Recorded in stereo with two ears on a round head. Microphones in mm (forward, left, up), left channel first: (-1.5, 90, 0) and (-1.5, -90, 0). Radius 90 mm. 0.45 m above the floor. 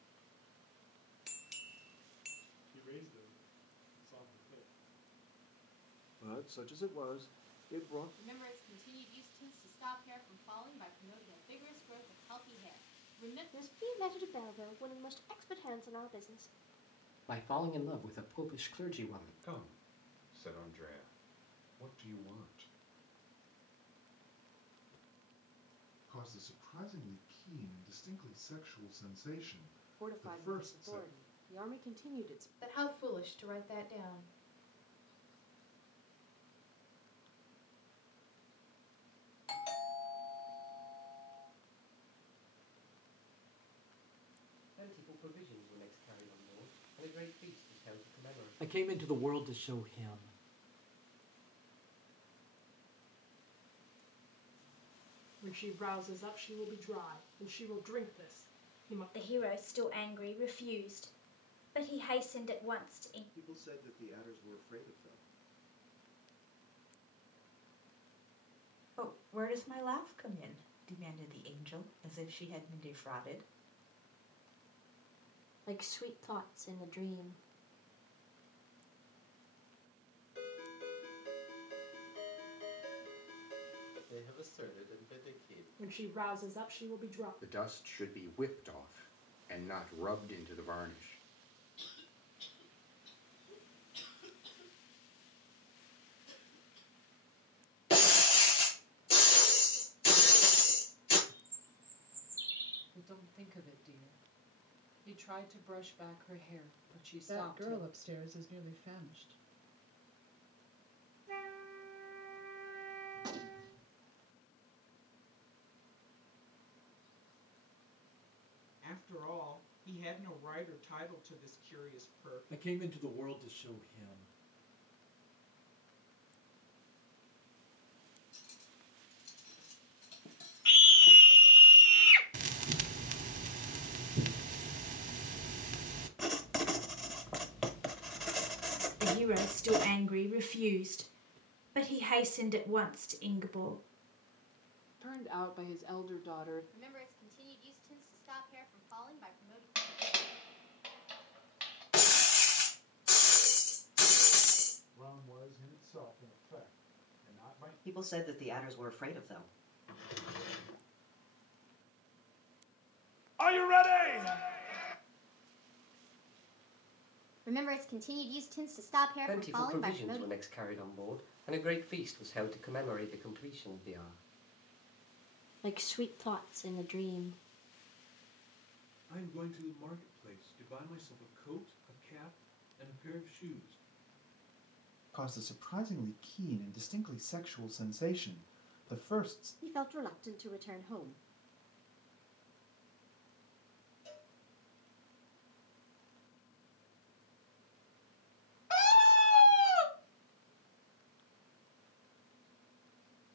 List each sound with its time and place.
1.3 s a bell: centre (ahead or behind), 1.3 m
2.7 s a man speaking: 20° left (ahead or behind), 5 m
6.2 s a man speaking: 25° left (ahead or behind), 0.9 m
8.2 s a woman speaking: 25° left (ahead or behind), 3 m
13.5 s a woman speaking: 20° left (ahead or behind), 0.9 m
17.3 s a man speaking: 35° left (ahead or behind), 1.1 m
19.4 s a man speaking: 5° left (ahead or behind), 1.8 m
26.1 s a man speaking: 20° left (ahead or behind), 5.5 m
30.0 s a woman speaking: 15° right (ahead or behind), 0.8 m
32.6 s a woman speaking: 25° left (ahead or behind), 1.5 m
39.5 s a doorbell: 25° left (ahead or behind), 3.5 m
44.8 s a man speaking: 30° left (ahead or behind), 2 m
48.6 s a man speaking: 10° right (ahead or behind), 0.9 m
55.4 s a woman speaking: 15° left (ahead or behind), 5 m
59.1 s a woman speaking: 50° left (ahead or behind), 1.3 m
63.4 s a man speaking: 35° left (ahead or behind), 5.5 m
69.0 s a woman speaking: 5° right (ahead or behind), 2.0 m
75.7 s a woman speaking: 15° left (ahead or behind), 1.1 m
80.3 s a ringtone: 35° left (ahead or behind), 5 m
84.1 s a man speaking: 30° left (ahead or behind), 2 m
85.8 s a woman speaking: 15° right (ahead or behind), 1.3 m
87.4 s a man speaking: 10° left (ahead or behind), 1.2 m
91.8 s a cough: 30° left (ahead or behind), 3 m
97.9 s breaking glass: 25° left (ahead or behind), 5 m
101.3 s a bird: 15° right (ahead or behind), 1.0 m
102.9 s a woman speaking: centre (ahead or behind), 2.5 m
107.3 s a woman speaking: 30° right (ahead or behind), 1.0 m
111.3 s a flute: 30° right (ahead or behind), 1.6 m
113.2 s a gunshot: 20° right (ahead or behind), 0.6 m
118.8 s a woman speaking: 40° left (ahead or behind), 3.5 m
122.5 s a man speaking: 15° left (ahead or behind), 5.5 m
128.3 s cutlery clinking: 35° left (ahead or behind), 2 m
130.7 s a scream: 20° left (ahead or behind), 1.1 m
132.3 s a thud: 35° right (ahead or behind), 0.7 m
136.2 s writing: centre (ahead or behind), 1.0 m
139.0 s a woman speaking: 40° right (ahead or behind), 1.3 m
145.0 s a woman speaking: 20° left (ahead or behind), 1.0 m
146.7 s a woman speaking: centre (ahead or behind), 2.5 m
149.8 s crushing: 5° right (ahead or behind), 2.5 m
151.9 s breaking glass: 55° left (ahead or behind), 1.8 m
154.9 s a man speaking: 5° left (ahead or behind), 3.5 m
157.8 s a man speaking: 5° left (ahead or behind), 2 m
159.9 s a drawer: 65° left (ahead or behind), 0.7 m
163.4 s a shout: 5° left (ahead or behind), 0.8 m
167.5 s a woman speaking: 15° right (ahead or behind), 0.9 m
169.3 s a man speaking: centre (ahead or behind), 2 m
175.6 s a woman speaking: 30° left (ahead or behind), 1.0 m
179.1 s a man speaking: 25° left (ahead or behind), 5 m
185.1 s a man speaking: 25° left (ahead or behind), 1.7 m
189.6 s a woman speaking: 10° right (ahead or behind), 0.7 m
194.1 s a cowbell: 30° left (ahead or behind), 6 m
198.7 s a scream: 35° left (ahead or behind), 3 m